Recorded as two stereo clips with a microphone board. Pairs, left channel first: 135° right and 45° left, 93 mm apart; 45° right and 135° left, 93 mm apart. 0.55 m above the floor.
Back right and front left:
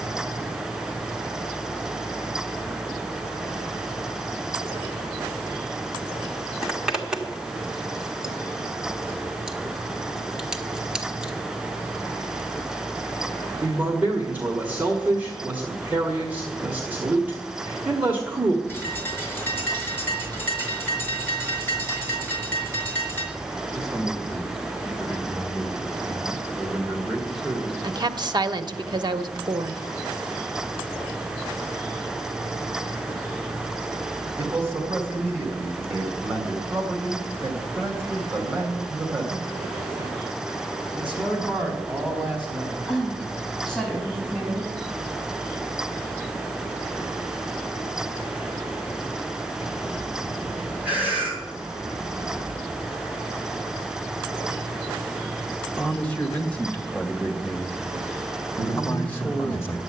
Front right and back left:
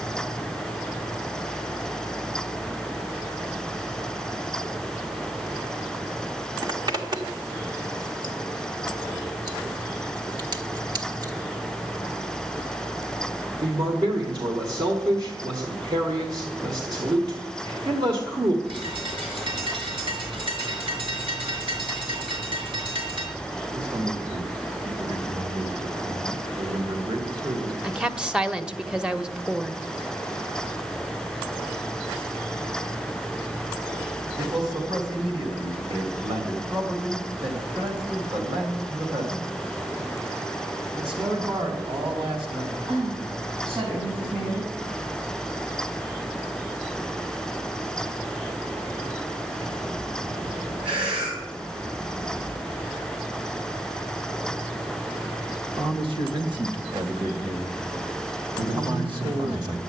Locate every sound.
6.6 s a zipper: 125° left, 1.5 m
13.6 s a man speaking: 115° left, 1.8 m
18.6 s a bird: 160° left, 4.5 m
23.7 s a man speaking: 135° left, 2 m
27.8 s a woman speaking: 60° left, 0.9 m
34.4 s a man speaking: 110° left, 2.5 m
41.0 s a man speaking: 125° left, 4.5 m
42.9 s a woman speaking: 140° left, 4.5 m
49.6 s breathing: 125° left, 6 m
55.8 s a man speaking: 150° left, 1.8 m
58.6 s a man speaking: 165° left, 2 m